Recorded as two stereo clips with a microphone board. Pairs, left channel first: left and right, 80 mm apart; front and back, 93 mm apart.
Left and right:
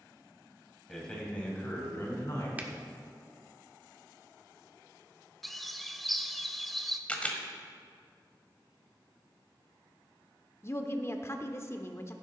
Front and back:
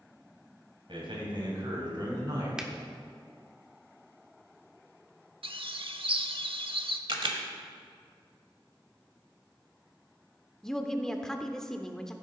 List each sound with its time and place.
0.9 s a man speaking: 175° left, 3 m; by 2.5 s 140° left, 4 m
2.6 s a finger snap: 110° right, 1.0 m
5.4 s a bird: straight behind, 0.6 m
7.1 s a camera shutter: 165° left, 1.3 m
10.6 s a woman speaking: 80° left, 0.8 m